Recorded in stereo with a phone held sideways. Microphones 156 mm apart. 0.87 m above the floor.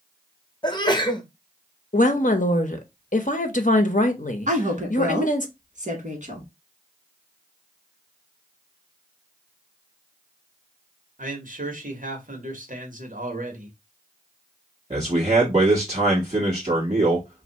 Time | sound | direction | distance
0.6 | a sneeze | 30° left (ahead or behind) | 0.8 m
1.9 | a woman speaking | 55° left (ahead or behind) | 0.7 m
4.5 | a woman speaking | 55° right (ahead or behind) | 1.4 m
11.2 | a man speaking | 60° right (ahead or behind) | 1.2 m
14.9 | a man speaking | 35° right (ahead or behind) | 1.3 m